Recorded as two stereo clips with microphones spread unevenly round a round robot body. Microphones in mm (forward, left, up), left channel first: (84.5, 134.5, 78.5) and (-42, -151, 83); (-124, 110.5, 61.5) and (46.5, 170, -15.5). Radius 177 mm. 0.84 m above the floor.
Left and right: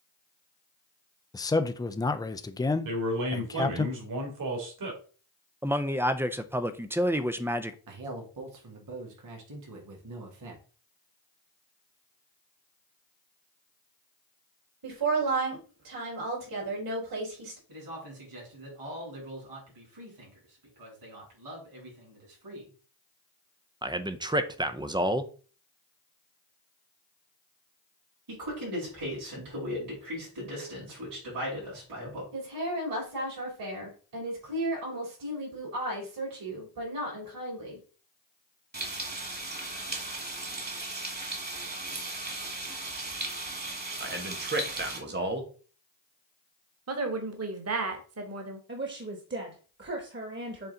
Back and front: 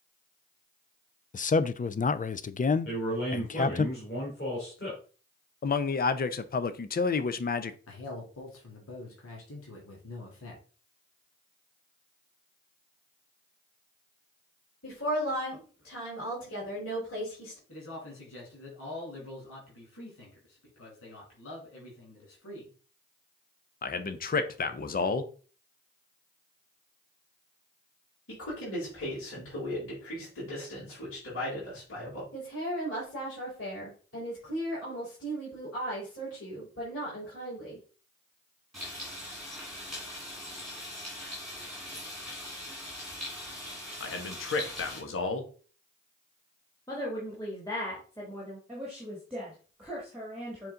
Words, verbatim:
The subject was not raised again, They were laying and Captain. Fleming's one false step. Among the objects of public utility which magic. A hail of bolts from the bows crashed into it with no effect. Before a long time altogether, no place he st- It is often suggested that all liberals ought to be freethinkers, because they ought to love everything that is free. I had been tricked, that was all. He quickened his pace until we had decreased the distance which divided us by about. His hair and mustache are fair, and his clear, almost steely blue eyes search you, but not unkindly. I had been tricked, that was all. Mother wouldn't believe that, said Morgan. I wish she was dead. Curse her and her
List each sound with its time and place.
1.3 s a man speaking: 135° left, 0.6 m
2.9 s a man speaking: 95° right, 3 m
5.6 s a man speaking: 170° left, 0.6 m
7.9 s a man speaking: 140° right, 1.9 m
14.8 s a woman speaking: 125° right, 4 m
17.7 s a man speaking: 135° right, 4.5 m
23.8 s a man speaking: 170° right, 0.6 m
28.3 s a man speaking: 130° right, 4 m
32.3 s a woman speaking: 100° right, 4 m
38.7 s frying: 60° right, 1.5 m
44.0 s a man speaking: 170° right, 1.3 m
46.9 s a woman speaking: 75° right, 1.3 m
48.7 s a woman speaking: 60° right, 1.2 m